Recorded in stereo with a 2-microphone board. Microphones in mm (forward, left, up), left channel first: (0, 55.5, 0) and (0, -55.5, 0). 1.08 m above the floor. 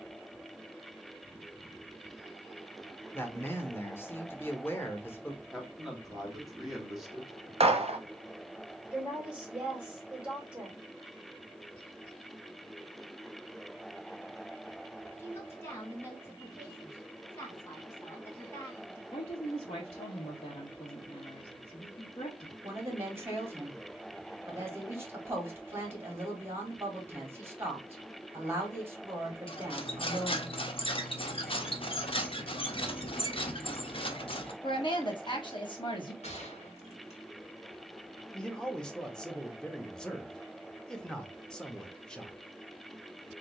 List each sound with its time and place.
3.1 s a man speaking: 20° left (ahead or behind), 1.0 m
5.5 s a man speaking: centre (ahead or behind), 1.7 m
7.6 s a gunshot: 60° right (ahead or behind), 0.8 m
8.9 s a woman speaking: 10° right (ahead or behind), 2.0 m
15.2 s a woman speaking: 20° left (ahead or behind), 1.5 m
19.1 s a woman speaking: 70° left (ahead or behind), 1.1 m
22.6 s a woman speaking: 20° right (ahead or behind), 1.9 m
29.5 s cutlery clinking: 55° left (ahead or behind), 0.6 m
34.6 s a woman speaking: 50° left (ahead or behind), 1.2 m
36.2 s a gunshot: 80° left, 1.0 m
38.3 s a man speaking: 5° left (ahead or behind), 0.8 m